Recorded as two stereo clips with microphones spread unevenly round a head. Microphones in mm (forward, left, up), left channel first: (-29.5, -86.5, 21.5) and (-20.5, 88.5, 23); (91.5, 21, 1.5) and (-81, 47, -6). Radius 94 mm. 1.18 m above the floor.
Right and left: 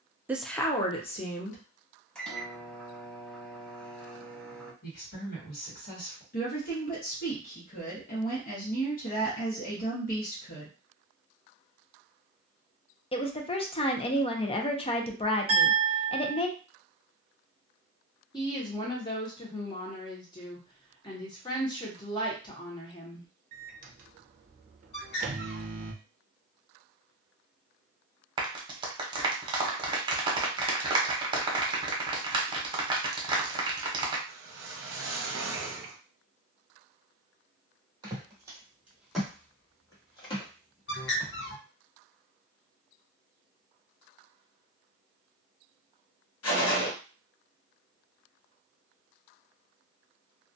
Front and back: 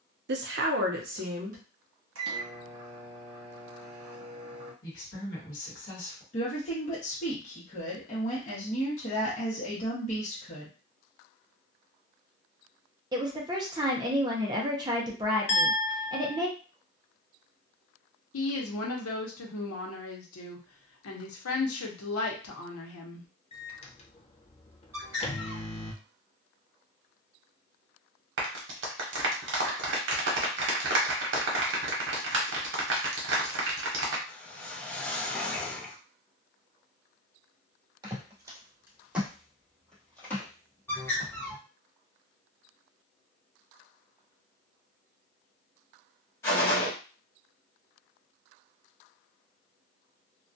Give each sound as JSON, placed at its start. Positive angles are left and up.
{"t": 0.3, "sound": "a woman speaking", "azimuth_deg": 165, "distance_m": 0.5}
{"t": 2.1, "sound": "a microwave", "azimuth_deg": -175, "distance_m": 0.9}
{"t": 4.8, "sound": "a woman speaking", "azimuth_deg": -55, "distance_m": 1.4}
{"t": 6.3, "sound": "a woman speaking", "azimuth_deg": -60, "distance_m": 1.0}
{"t": 13.1, "sound": "a woman speaking", "azimuth_deg": -135, "distance_m": 0.5}
{"t": 15.5, "sound": "a clink", "azimuth_deg": 20, "distance_m": 0.8}
{"t": 18.3, "sound": "a woman speaking", "azimuth_deg": -25, "distance_m": 0.8}
{"t": 23.5, "sound": "a microwave", "azimuth_deg": 50, "distance_m": 0.6}
{"t": 24.9, "sound": "a bird", "azimuth_deg": -110, "distance_m": 1.3}
{"t": 28.4, "sound": "a clap", "azimuth_deg": 155, "distance_m": 0.8}
{"t": 34.3, "sound": "a whoosh", "azimuth_deg": 70, "distance_m": 0.7}
{"t": 38.0, "sound": "footsteps", "azimuth_deg": 130, "distance_m": 1.3}
{"t": 40.9, "sound": "a bird", "azimuth_deg": -90, "distance_m": 0.7}
{"t": 46.4, "sound": "a gunshot", "azimuth_deg": -85, "distance_m": 1.2}